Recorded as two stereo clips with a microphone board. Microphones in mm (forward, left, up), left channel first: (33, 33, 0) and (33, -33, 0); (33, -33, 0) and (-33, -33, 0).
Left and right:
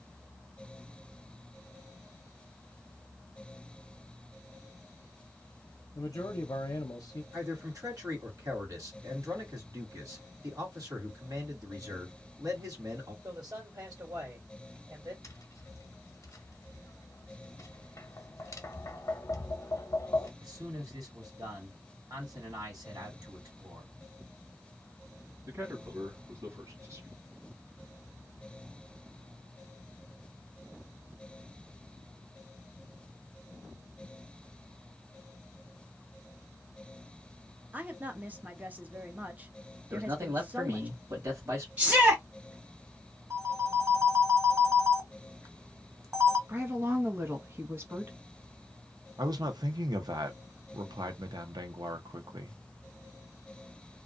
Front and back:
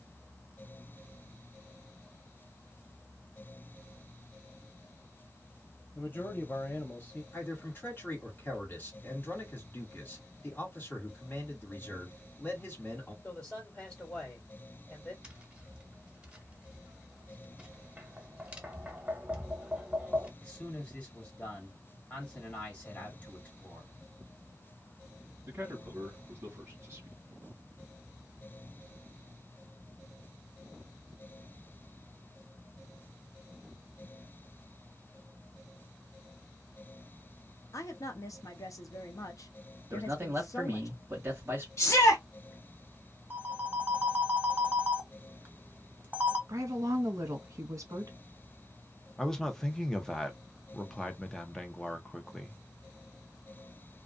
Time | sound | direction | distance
6.0 | a man speaking | 60° left | 0.6 m
7.3 | a man speaking | 60° right | 1.6 m
13.2 | a man speaking | 70° right | 1.6 m
15.2 | tapping | 110° left | 0.7 m
20.4 | a man speaking | 70° right | 1.8 m
25.5 | a man speaking | 135° right | 1.1 m
37.7 | a woman speaking | 25° right | 0.7 m
39.9 | a man speaking | 130° right | 1.1 m
41.8 | a shout | 25° right | 0.7 m
43.3 | a phone ringing | 125° right | 0.8 m
46.5 | a woman speaking | 140° right | 1.0 m
49.2 | a man speaking | 85° right | 0.7 m